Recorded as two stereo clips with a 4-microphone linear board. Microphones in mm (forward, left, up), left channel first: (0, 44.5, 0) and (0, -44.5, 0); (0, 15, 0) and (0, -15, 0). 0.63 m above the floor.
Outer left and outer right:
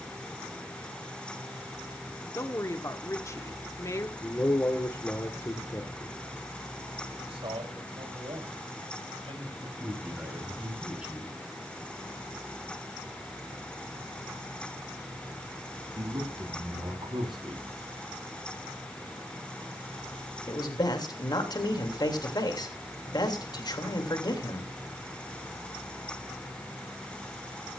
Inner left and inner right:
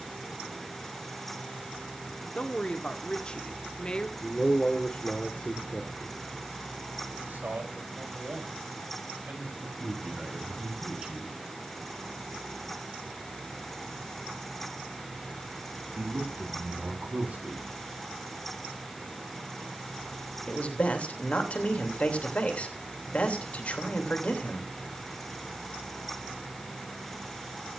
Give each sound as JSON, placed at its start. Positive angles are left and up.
{"t": 2.4, "sound": "a woman speaking", "side_deg": 30, "distance_m": 1.4}
{"t": 4.2, "sound": "a man speaking", "side_deg": 25, "distance_m": 1.7}
{"t": 7.2, "sound": "a man speaking", "side_deg": -75, "distance_m": 4.0}
{"t": 9.6, "sound": "a man speaking", "side_deg": -10, "distance_m": 6.5}
{"t": 15.9, "sound": "a man speaking", "side_deg": -60, "distance_m": 5.0}
{"t": 20.5, "sound": "a man speaking", "side_deg": 50, "distance_m": 3.0}